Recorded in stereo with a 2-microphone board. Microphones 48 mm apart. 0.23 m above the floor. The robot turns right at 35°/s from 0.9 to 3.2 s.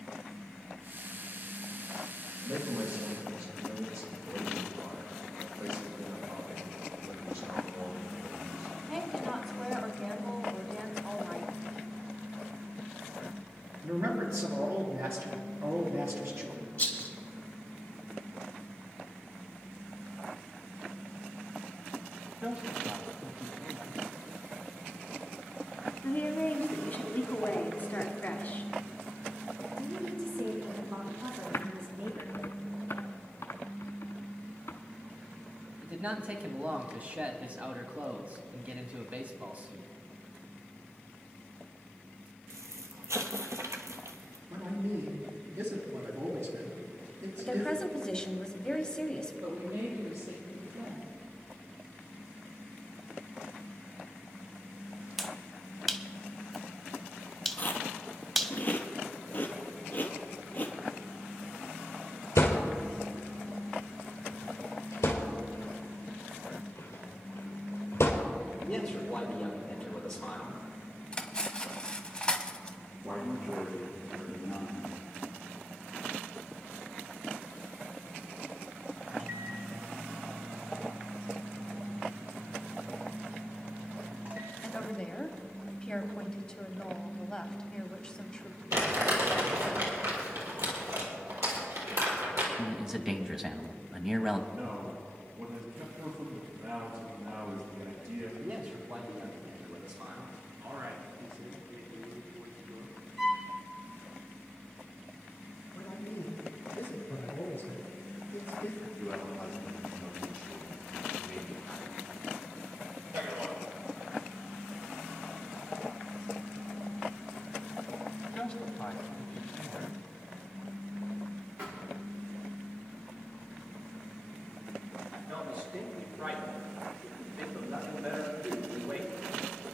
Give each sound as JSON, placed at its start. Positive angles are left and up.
{"t": 2.4, "sound": "a man speaking", "side_deg": -45, "distance_m": 5.5}
{"t": 8.9, "sound": "a woman speaking", "side_deg": -5, "distance_m": 1.0}
{"t": 13.8, "sound": "a man speaking", "side_deg": -70, "distance_m": 3.0}
{"t": 16.8, "sound": "a rattle", "side_deg": 35, "distance_m": 2.0}
{"t": 22.4, "sound": "a man speaking", "side_deg": -35, "distance_m": 1.3}
{"t": 26.0, "sound": "a woman speaking", "side_deg": 35, "distance_m": 2.0}
{"t": 29.8, "sound": "a woman speaking", "side_deg": -50, "distance_m": 3.0}
{"t": 31.5, "sound": "typing on a keyboard", "side_deg": 65, "distance_m": 0.7}
{"t": 35.8, "sound": "a man speaking", "side_deg": -30, "distance_m": 1.1}
{"t": 42.5, "sound": "an explosion", "side_deg": -90, "distance_m": 0.9}
{"t": 44.5, "sound": "a man speaking", "side_deg": -65, "distance_m": 3.5}
{"t": 47.4, "sound": "a woman speaking", "side_deg": 20, "distance_m": 1.0}
{"t": 49.4, "sound": "a woman speaking", "side_deg": -75, "distance_m": 6.5}
{"t": 55.2, "sound": "a finger snap", "side_deg": 0, "distance_m": 0.9}
{"t": 57.5, "sound": "chewing", "side_deg": 40, "distance_m": 1.4}
{"t": 62.4, "sound": "a thud", "side_deg": 65, "distance_m": 2.0}
{"t": 68.6, "sound": "a man speaking", "side_deg": 10, "distance_m": 6.0}
{"t": 71.1, "sound": "cutlery clinking", "side_deg": 20, "distance_m": 0.9}
{"t": 73.0, "sound": "a man speaking", "side_deg": -40, "distance_m": 5.0}
{"t": 79.1, "sound": "a microwave", "side_deg": -30, "distance_m": 1.3}
{"t": 84.6, "sound": "a woman speaking", "side_deg": 20, "distance_m": 0.9}
{"t": 88.7, "sound": "crumpling", "side_deg": -75, "distance_m": 4.0}
{"t": 92.6, "sound": "a man speaking", "side_deg": -10, "distance_m": 1.0}
{"t": 94.5, "sound": "a man speaking", "side_deg": -65, "distance_m": 4.0}
{"t": 98.4, "sound": "a man speaking", "side_deg": -50, "distance_m": 2.0}
{"t": 100.6, "sound": "a man speaking", "side_deg": -65, "distance_m": 2.0}
{"t": 103.2, "sound": "a violin", "side_deg": -5, "distance_m": 4.5}
{"t": 105.8, "sound": "a man speaking", "side_deg": 45, "distance_m": 1.7}
{"t": 109.0, "sound": "a man speaking", "side_deg": -20, "distance_m": 5.0}
{"t": 113.1, "sound": "a man speaking", "side_deg": -70, "distance_m": 5.5}
{"t": 118.3, "sound": "a man speaking", "side_deg": 25, "distance_m": 1.5}
{"t": 121.6, "sound": "a thud", "side_deg": -55, "distance_m": 6.0}
{"t": 125.1, "sound": "a man speaking", "side_deg": -30, "distance_m": 4.5}